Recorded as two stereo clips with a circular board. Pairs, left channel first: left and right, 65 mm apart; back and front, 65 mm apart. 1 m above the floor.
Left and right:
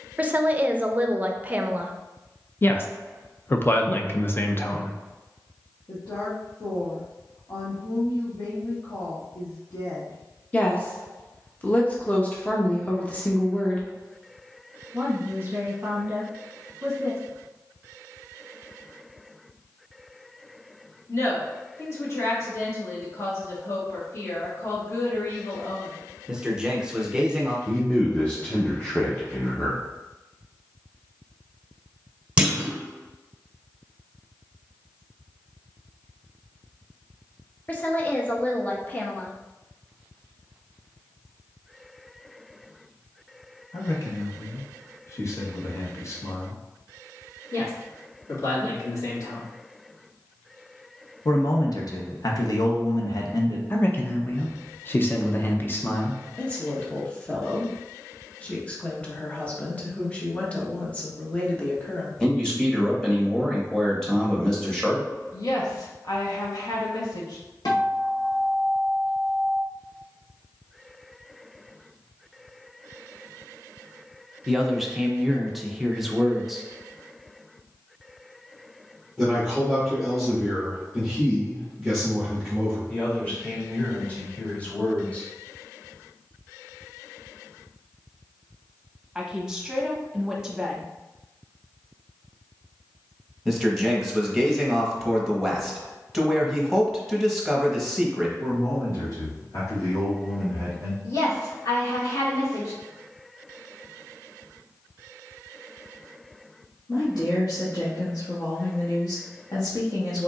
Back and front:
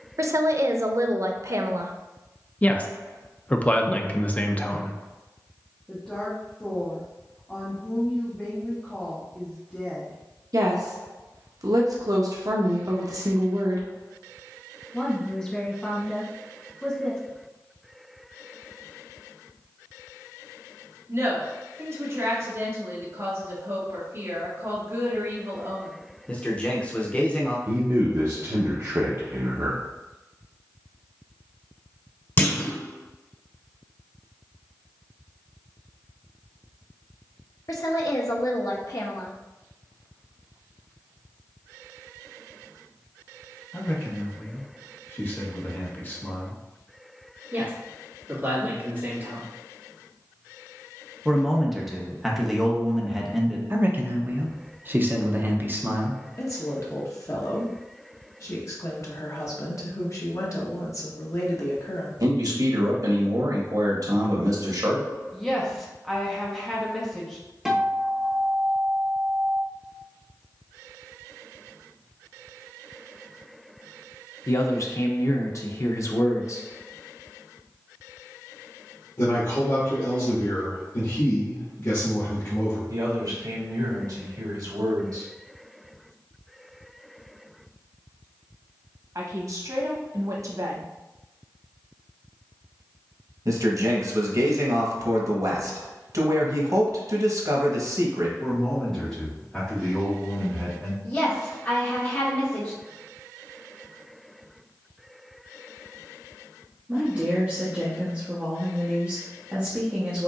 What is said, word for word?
Priscilla is a little like Pamela. Yes, replied Link in the same tone. The dark sword, on whom you vainly call, is dead. Yes, the lips closed firmly over the single word. One he was very fond of was this. No, things which are accidentally the causes of hope or fear are called good or evil omen. Mister Jenks was gazing on... He knew this tender trait in her. Priscilla is a little like Pamela. I recognize you, she said with a happy smile. Yes, replied Link in the same tone. For a moment or two, after the old woman had ended, I reckon I will, she said with a happy smile. Insolent old fellow, she exclaimed to her husband, to whom she went at once and related the occurrence. Can't you speed her up any more? Inquired Tom of Mister Sharp. Yes, I have had a message. The others came nearer to hear his words. Then I called out to Elzevir, and he, guessing what had come over. The others came nearer to hear his words. I came straight up and went to bed. Mister Jenks was gazing off toward the west, to where he hoped to discover the secret. For a moment or two, after the old woman had ended. Yes, I have had a message. My dear, said Jenkins, revolving the news, and speaking as well.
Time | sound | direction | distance
0.2 | a woman speaking | 25° right | 0.5 m
2.6 | a woman speaking | 125° left | 0.5 m
5.9 | a woman speaking | 100° left | 1.4 m
10.5 | a woman speaking | 25° left | 0.8 m
14.9 | a woman speaking | 110° right | 0.8 m
21.1 | a woman speaking | 45° left | 1.7 m
26.3 | a man speaking | 150° right | 0.6 m
27.7 | a man speaking | 30° left | 0.8 m
32.4 | a clunk | 145° right | 0.8 m
37.7 | a woman speaking | 155° left | 0.9 m
43.7 | a man speaking | 125° left | 1.2 m
47.5 | a woman speaking | 60° left | 2 m
51.2 | a man speaking | 90° left | 1.0 m
53.7 | a man speaking | 45° left | 0.7 m
56.4 | a woman speaking | 155° left | 1.3 m
62.2 | a man speaking | 10° left | 1.4 m
65.3 | a woman speaking | 95° left | 1.4 m
67.7 | a guitar | 85° left | 1.1 m
74.5 | a man speaking | 175° right | 0.7 m
79.2 | a man speaking | 175° left | 1.5 m
82.9 | a man speaking | 20° left | 1.8 m
89.2 | a woman speaking | 10° right | 1.1 m
93.5 | a man speaking | straight ahead | 1.2 m
98.4 | a man speaking | 105° left | 1.9 m
101.0 | a woman speaking | 125° left | 2 m
106.9 | a woman speaking | 70° left | 1.2 m